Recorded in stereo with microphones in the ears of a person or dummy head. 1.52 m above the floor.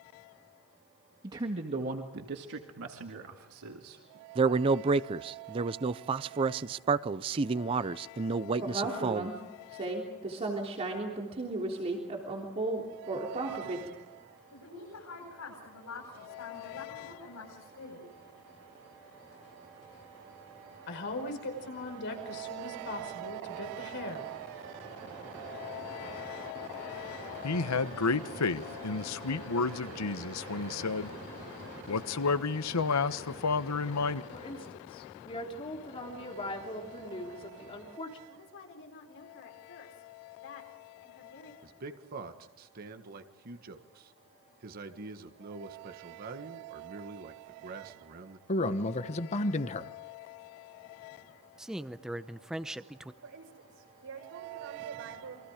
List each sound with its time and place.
1.2 s a man speaking: 20° right (ahead or behind), 1.8 m; by 4.2 s 85° right, 3.5 m
4.3 s a man speaking: 30° right (ahead or behind), 0.7 m
8.6 s a woman speaking: 35° right (ahead or behind), 3.5 m
14.5 s a woman speaking: 85° left, 9 m
20.9 s a woman speaking: 60° left (ahead or behind), 5 m
27.4 s a man speaking: 80° left, 1.1 m
34.3 s a woman speaking: 30° left (ahead or behind), 3.5 m
38.3 s a woman speaking: 70° left (ahead or behind), 6 m
41.6 s a man speaking: 45° right (ahead or behind), 1.7 m
48.5 s a man speaking: 35° left (ahead or behind), 1.2 m
51.6 s a man speaking: centre (ahead or behind), 0.8 m
53.2 s a woman speaking: 85° right, 7 m